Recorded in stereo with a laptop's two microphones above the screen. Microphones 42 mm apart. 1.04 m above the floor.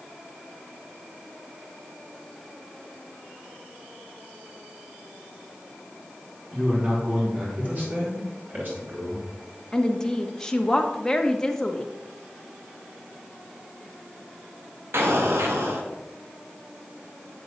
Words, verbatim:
You are not going back with us then? Asked the girl. And indeed, she walked very dizzily.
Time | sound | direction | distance
6.5 | a man speaking | 40° right (ahead or behind) | 2 m
9.7 | a woman speaking | 15° left (ahead or behind) | 1.1 m
14.9 | an explosion | 80° right | 1.3 m